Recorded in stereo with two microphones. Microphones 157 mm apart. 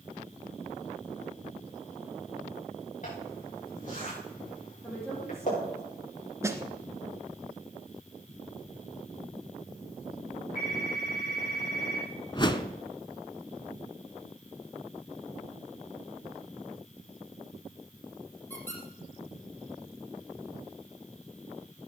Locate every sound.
3.0 s a zipper: 50° left (ahead or behind), 7.5 m
4.8 s a woman speaking: 15° left (ahead or behind), 6.5 m
6.4 s a snare drum: 20° right (ahead or behind), 1.2 m
10.6 s a phone ringing: 60° left (ahead or behind), 5.5 m
12.3 s a whoosh: 30° left (ahead or behind), 0.7 m
18.5 s a squeak: 15° left (ahead or behind), 4 m